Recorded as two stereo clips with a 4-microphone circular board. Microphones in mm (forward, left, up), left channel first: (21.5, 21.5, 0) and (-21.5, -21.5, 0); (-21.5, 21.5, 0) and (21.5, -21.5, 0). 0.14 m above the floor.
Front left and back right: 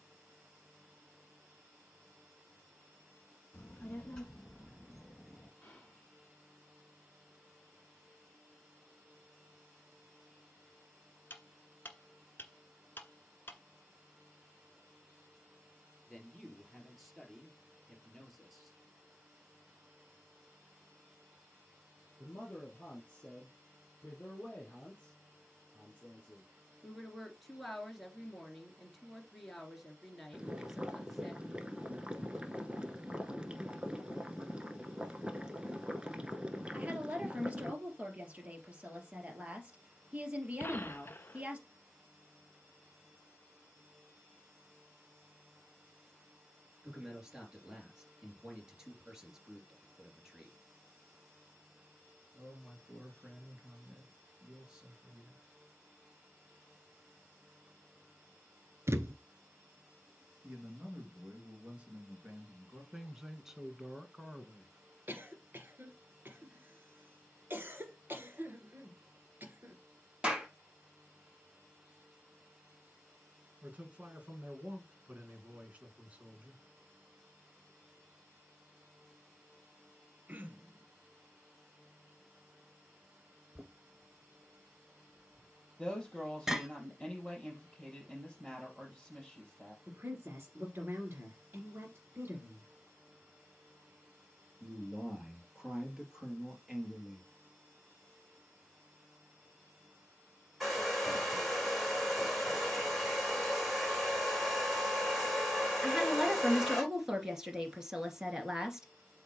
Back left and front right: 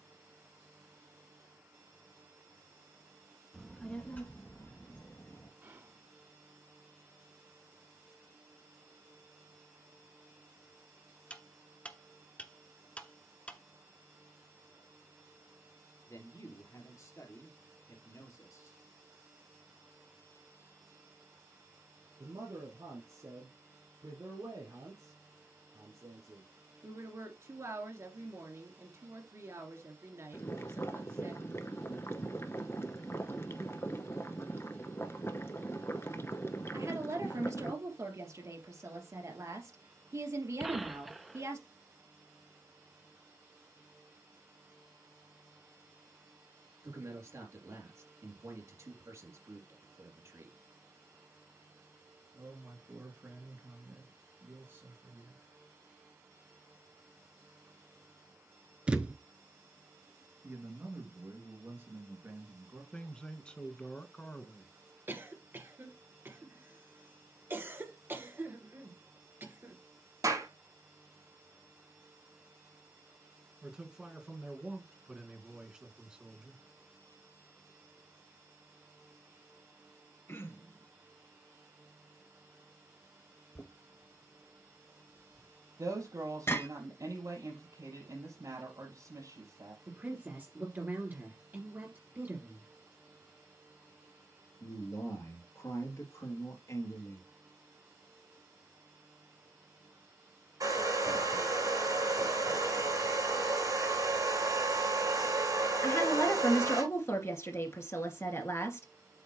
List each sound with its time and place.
3.5 s a child speaking: 50° left, 0.8 m; by 5.5 s 140° left, 1.6 m
5.6 s whispering: 20° right, 1.6 m
11.3 s cutlery clinking: 80° left, 1.1 m
16.1 s a man speaking: 135° left, 2.5 m
22.2 s a man speaking: 15° right, 2.5 m
26.8 s a woman speaking: 45° right, 2 m
30.3 s boiling: 155° left, 0.9 m
36.7 s a woman speaking: 70° right, 2.5 m
40.6 s a gunshot: 45° left, 0.6 m
46.8 s a man speaking: 55° right, 3 m
52.3 s a man speaking: 65° right, 2 m
58.9 s a thud: 115° right, 0.7 m
60.4 s a man speaking: 75° right, 2 m
62.9 s a man speaking: 155° left, 1.1 m
65.1 s a cough: 90° right, 2.5 m
70.2 s a clap: 60° right, 3.5 m
73.6 s a man speaking: 105° right, 1.8 m
80.3 s throat clearing: 170° left, 1.2 m
83.5 s knocking: 145° left, 1.3 m
85.8 s a woman speaking: 40° right, 3.5 m
89.9 s a woman speaking: 90° right, 2 m
94.6 s a man speaking: 150° left, 2.5 m
100.6 s a hair dryer: 45° right, 4 m
105.8 s a woman speaking: 150° left, 2 m